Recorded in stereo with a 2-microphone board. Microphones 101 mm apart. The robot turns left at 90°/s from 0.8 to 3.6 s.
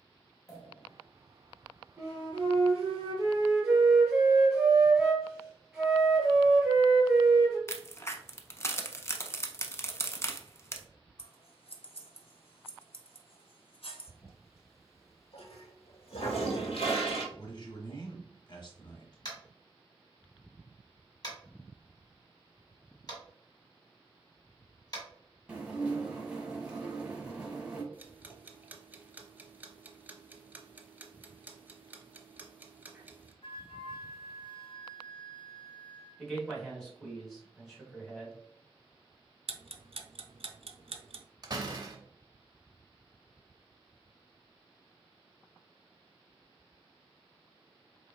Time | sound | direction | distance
0.5 | a pop | 30° left (ahead or behind) | 1.6 m
2.0 | a flute | 30° right | 1.9 m
7.7 | a crack | 25° left (ahead or behind) | 0.5 m
11.2 | scissors | 65° left (ahead or behind) | 0.6 m
14.1 | a toilet flushing | 65° left (ahead or behind) | 1.4 m
17.4 | a man speaking | 45° left (ahead or behind) | 1.4 m
19.2 | tapping | 40° left (ahead or behind) | 2.0 m
25.5 | dishes clattering | 10° right (ahead or behind) | 1.1 m
27.9 | ticking | 20° right (ahead or behind) | 0.7 m
33.4 | a flute | 60° left (ahead or behind) | 0.8 m
36.2 | a man speaking | 5° left (ahead or behind) | 1.5 m
39.5 | ticking | 70° right (ahead or behind) | 0.5 m
41.4 | a door slam | 40° right (ahead or behind) | 0.8 m